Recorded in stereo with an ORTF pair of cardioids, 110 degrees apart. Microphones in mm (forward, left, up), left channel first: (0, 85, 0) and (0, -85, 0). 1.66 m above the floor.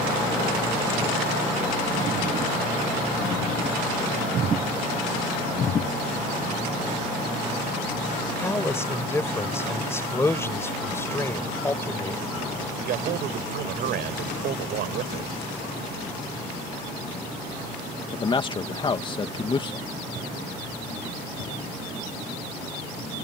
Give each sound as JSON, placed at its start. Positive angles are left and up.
{"t": 8.4, "sound": "a man speaking", "azimuth_deg": 15}
{"t": 12.8, "sound": "a man speaking", "azimuth_deg": -65}
{"t": 18.1, "sound": "a man speaking", "azimuth_deg": 30}